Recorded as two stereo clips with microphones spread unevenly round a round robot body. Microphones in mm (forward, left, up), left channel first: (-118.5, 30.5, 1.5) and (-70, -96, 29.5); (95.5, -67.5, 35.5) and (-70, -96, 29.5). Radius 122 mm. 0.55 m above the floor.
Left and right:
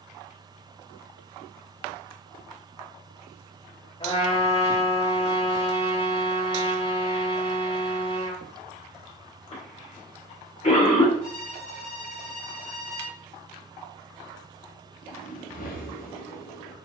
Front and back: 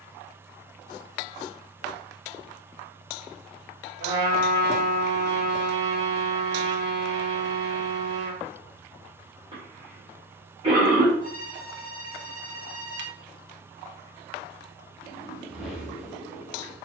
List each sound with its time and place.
4.0 s a trumpet: 155° left, 2.5 m
9.5 s a cough: 135° left, 1.8 m
11.2 s a violin: 140° left, 2 m
15.0 s a whoosh: 105° left, 0.9 m